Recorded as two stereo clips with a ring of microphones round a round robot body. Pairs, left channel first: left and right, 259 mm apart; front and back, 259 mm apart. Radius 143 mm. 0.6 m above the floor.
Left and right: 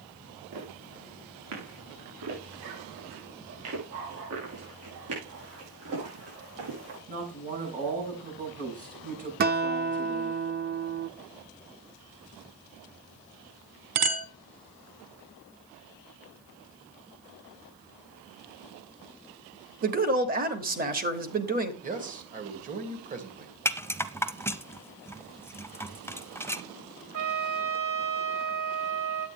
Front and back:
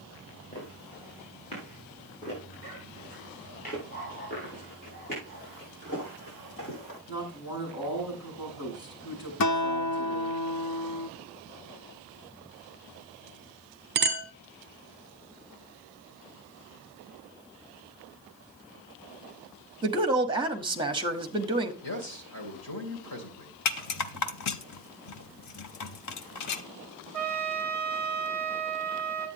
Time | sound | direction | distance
0.5 | footsteps | 75° right | 5 m
7.1 | a man speaking | 30° right | 6.5 m
9.4 | a guitar | 35° right | 0.7 m
13.9 | a clink | 125° right | 1.1 m
19.8 | a woman speaking | 120° right | 1.2 m
21.8 | a man speaking | 30° right | 2.5 m
23.6 | a rattle | 10° left | 0.7 m
27.1 | a trumpet | 85° right | 3 m